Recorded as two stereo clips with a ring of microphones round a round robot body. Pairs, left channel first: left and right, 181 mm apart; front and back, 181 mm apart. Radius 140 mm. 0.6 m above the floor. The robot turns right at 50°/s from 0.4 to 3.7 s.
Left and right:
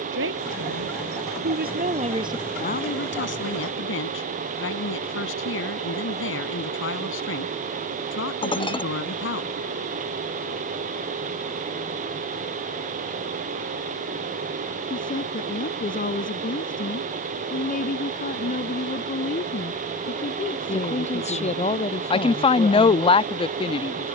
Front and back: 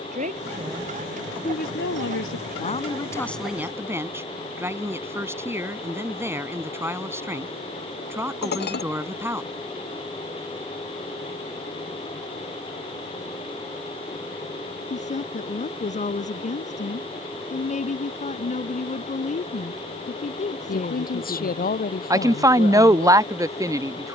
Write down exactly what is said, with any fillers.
See? You just know how this. While they were tussling at the bench, dragging it first here and then there in the trial of strength, Trot opened the door of the pouch. He said that luck was always against him, and maybe he thought nobody would believe him if he did say yeah, because she had already I can find no lack of affinity between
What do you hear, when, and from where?
0.1 s a woman speaking: 120° right; by 2.5 s 15° right
2.6 s a woman speaking: 45° left; by 9.4 s 105° left
8.4 s dishes clattering: 30° left
14.9 s a woman speaking: 50° left
20.7 s a woman speaking: 40° left
22.1 s a woman speaking: 120° left